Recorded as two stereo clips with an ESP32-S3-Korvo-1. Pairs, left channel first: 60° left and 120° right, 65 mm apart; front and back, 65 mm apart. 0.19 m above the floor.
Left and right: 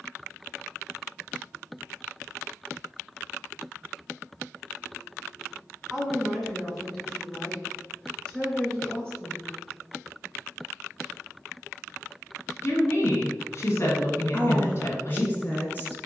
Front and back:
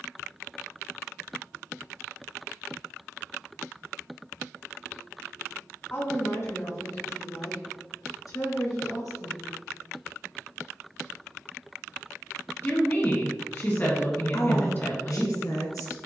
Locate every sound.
5.9 s a woman speaking: 30° right, 1.9 m; by 9.5 s 5° right, 3.5 m
12.6 s a woman speaking: 35° left, 1.6 m
14.3 s a woman speaking: 5° left, 2 m